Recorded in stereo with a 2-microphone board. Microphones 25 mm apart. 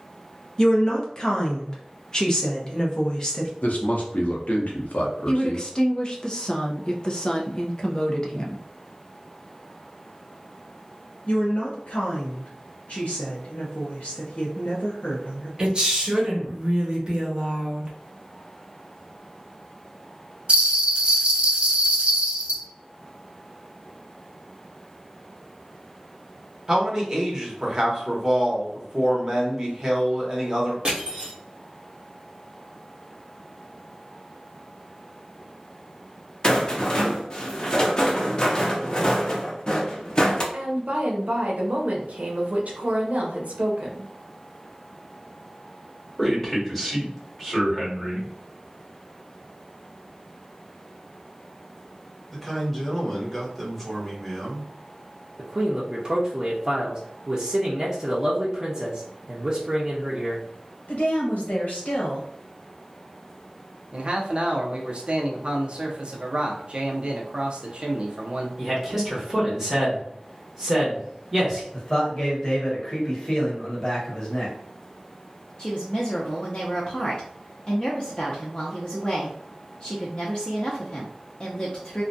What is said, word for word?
"You're not kind," she said in a voice that... "This must be looked into," thought Percy. He would extinguish the sun if the sun incommoded him. "You're not kind," she said in a voice that he had never heard on her. It shouldn't really be allowed. How many ages perhaps revolve before men beheld any other... And by and by the moment came of which Coronel had spoken. "Pray take a seat, Sir Henry." "The kind gentleman got them for me, ma'am." The Queen looked reproachfully at Files, who was sitting next to the lovely princess, and whispering in her ear, "The dam was there still." In half an hour we were standing upon the surface of a rock, jammed in across the chimney from one... He had kissed her foot and said, said, yes. The thought gave David a creepy feeling on the back of his neck. She was miserable when they were apart, and nervous about him while he was away. She could never see enough of him, and lived through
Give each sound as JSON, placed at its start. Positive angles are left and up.
{"t": 0.6, "sound": "a woman speaking", "side_deg": 25, "distance_m": 0.7}
{"t": 3.6, "sound": "a man speaking", "side_deg": 80, "distance_m": 0.8}
{"t": 5.3, "sound": "a woman speaking", "side_deg": 30, "distance_m": 0.5}
{"t": 11.3, "sound": "a woman speaking", "side_deg": 80, "distance_m": 0.6}
{"t": 15.6, "sound": "a woman speaking", "side_deg": -35, "distance_m": 1.1}
{"t": 20.5, "sound": "a bell", "side_deg": -50, "distance_m": 0.5}
{"t": 26.7, "sound": "a man speaking", "side_deg": -25, "distance_m": 1.0}
{"t": 30.9, "sound": "crushing", "side_deg": -40, "distance_m": 1.2}
{"t": 36.4, "sound": "a rattle", "side_deg": 30, "distance_m": 0.5}
{"t": 40.5, "sound": "a woman speaking", "side_deg": -70, "distance_m": 0.8}
{"t": 46.2, "sound": "a man speaking", "side_deg": 15, "distance_m": 1.3}
{"t": 52.3, "sound": "a man speaking", "side_deg": 5, "distance_m": 1.1}
{"t": 55.4, "sound": "a man speaking", "side_deg": -20, "distance_m": 0.6}
{"t": 60.9, "sound": "a woman speaking", "side_deg": 80, "distance_m": 1.2}
{"t": 63.9, "sound": "a man speaking", "side_deg": -40, "distance_m": 0.5}
{"t": 68.6, "sound": "a man speaking", "side_deg": -15, "distance_m": 1.1}
{"t": 71.7, "sound": "a man speaking", "side_deg": 25, "distance_m": 1.2}
{"t": 75.6, "sound": "a woman speaking", "side_deg": 35, "distance_m": 0.5}